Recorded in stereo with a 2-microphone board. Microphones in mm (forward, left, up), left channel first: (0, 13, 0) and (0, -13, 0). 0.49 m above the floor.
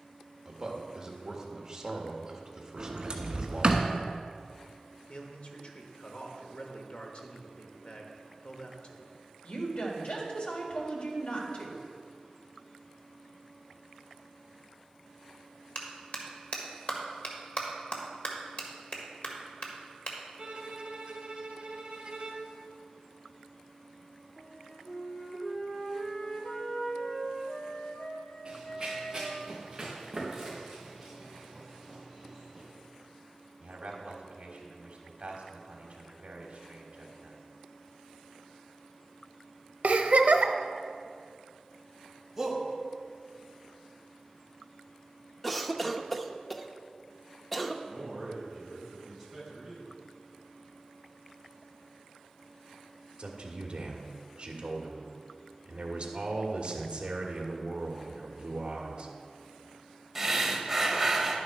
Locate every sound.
0.5 s a man speaking: 20° right (ahead or behind), 1.6 m
2.8 s a sliding door: 35° right (ahead or behind), 1.2 m
5.1 s a man speaking: 50° left (ahead or behind), 1.3 m
9.4 s a woman speaking: 55° left (ahead or behind), 2 m
15.8 s a clap: 55° left (ahead or behind), 1.5 m
20.4 s a violin: 45° right (ahead or behind), 1.4 m
24.4 s a flute: 75° left (ahead or behind), 2.0 m
28.4 s running footsteps: 20° right (ahead or behind), 3.5 m; by 32.7 s 15° left (ahead or behind), 5 m
33.6 s a man speaking: 50° right (ahead or behind), 2 m
39.8 s a giggle: 70° right (ahead or behind), 0.7 m
42.4 s a shout: 10° right (ahead or behind), 2 m
45.4 s a cough: 5° left (ahead or behind), 0.7 m
47.9 s a man speaking: 10° left (ahead or behind), 4 m
53.2 s a man speaking: 40° right (ahead or behind), 1.6 m
60.1 s breathing: 10° right (ahead or behind), 1.2 m